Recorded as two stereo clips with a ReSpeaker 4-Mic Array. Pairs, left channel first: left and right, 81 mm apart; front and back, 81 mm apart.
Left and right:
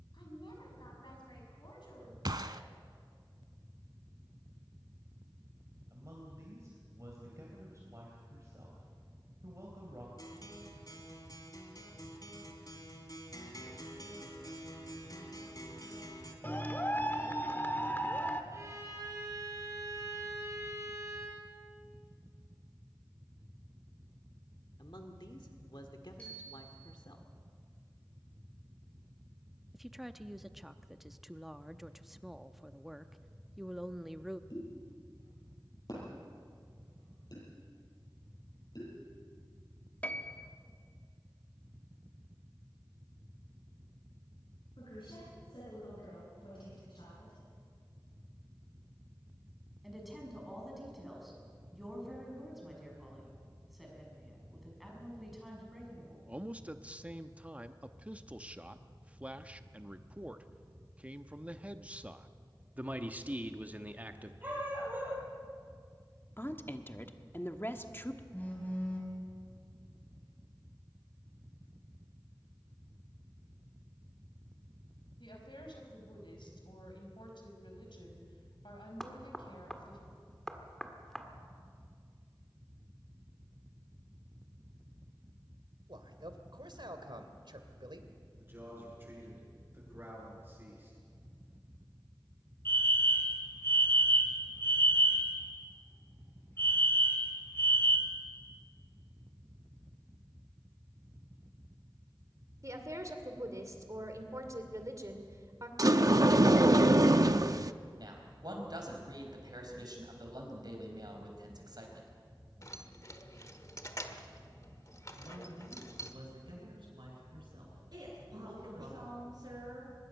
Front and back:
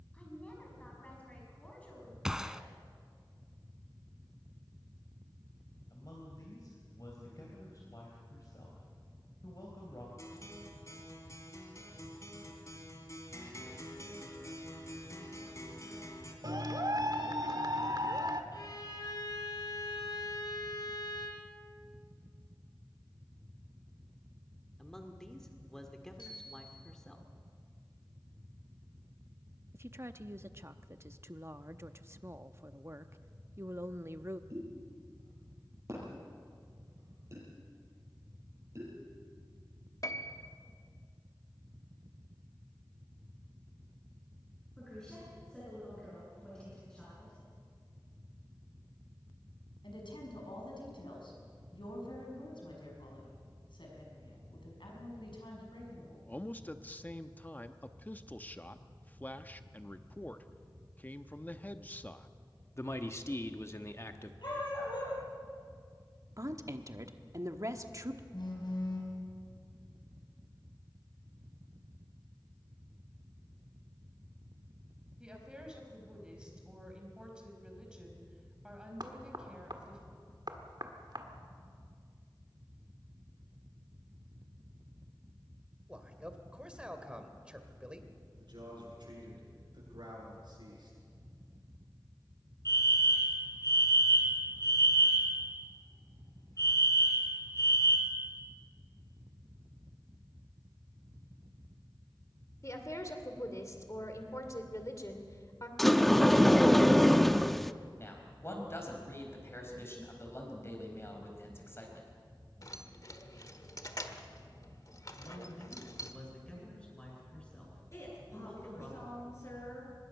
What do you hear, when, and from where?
0.1 s a woman speaking: 75° left, 5.5 m
2.2 s a gunshot: 100° right, 0.8 m
5.9 s a man speaking: 40° right, 3.5 m
10.2 s a guitar: 50° left, 2.5 m
16.4 s a clap: 155° left, 1.4 m
18.5 s a violin: 35° right, 4 m
24.8 s a man speaking: 80° left, 1.6 m
26.2 s a bicycle bell: 15° left, 9.5 m
29.7 s a woman speaking: 175° right, 0.6 m
34.5 s a pop: 125° left, 9.5 m
40.0 s a piano: 25° left, 1.1 m
44.8 s a woman speaking: 80° left, 8 m
49.8 s a woman speaking: straight ahead, 6 m
56.3 s a man speaking: 40° right, 0.8 m
62.8 s a man speaking: 30° right, 1.2 m
64.4 s a dog barking: 20° right, 8 m
66.4 s a woman speaking: 145° left, 1.2 m
68.3 s a phone buzzing: 20° left, 4.5 m
75.2 s a woman speaking: 100° left, 4.5 m
79.0 s knocking: 175° left, 1.7 m
85.9 s a man speaking: 105° right, 2 m
88.4 s a man speaking: 155° right, 9.5 m
92.7 s a fire alarm: 35° left, 3.5 m
102.6 s a woman speaking: 45° right, 2.5 m
105.8 s a sliding door: 90° right, 0.6 m
108.0 s a man speaking: 60° right, 4.5 m
112.6 s keys jangling: 40° left, 1.3 m
115.1 s a man speaking: 75° right, 9 m
117.9 s a woman speaking: 55° right, 8 m